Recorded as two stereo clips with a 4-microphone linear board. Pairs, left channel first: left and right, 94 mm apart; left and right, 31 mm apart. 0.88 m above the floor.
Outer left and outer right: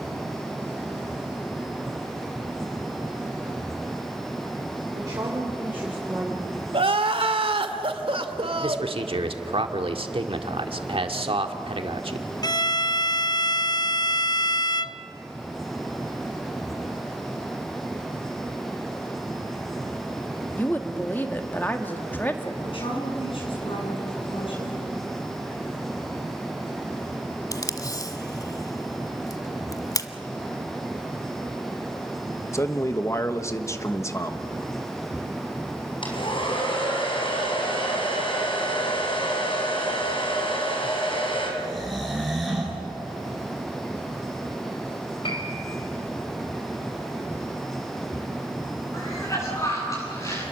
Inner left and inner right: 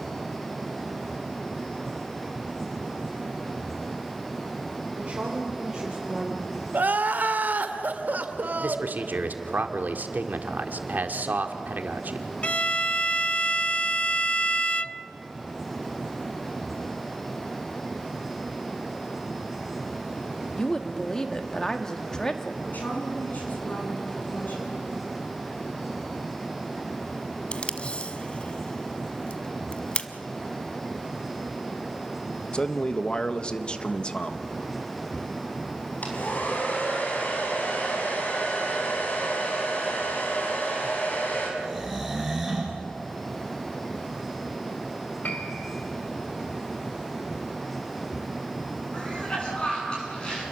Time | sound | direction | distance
4.9 | a woman speaking | 35° right (ahead or behind) | 4 m
6.7 | crying | 70° right (ahead or behind) | 1.5 m
8.6 | a man speaking | 75° right (ahead or behind) | 1.9 m
12.4 | a violin | 45° left (ahead or behind) | 0.5 m
20.6 | a woman speaking | 20° left (ahead or behind) | 1.8 m
22.6 | a woman speaking | 70° left (ahead or behind) | 8 m
27.5 | tape being pulled | 40° left (ahead or behind) | 1.1 m
32.5 | a man speaking | 30° left (ahead or behind) | 1.2 m
36.0 | a hair dryer | 65° left (ahead or behind) | 5.5 m
41.6 | snoring | centre (ahead or behind) | 6 m
45.2 | a piano | 70° left (ahead or behind) | 5 m
48.9 | a cough | 30° left (ahead or behind) | 10 m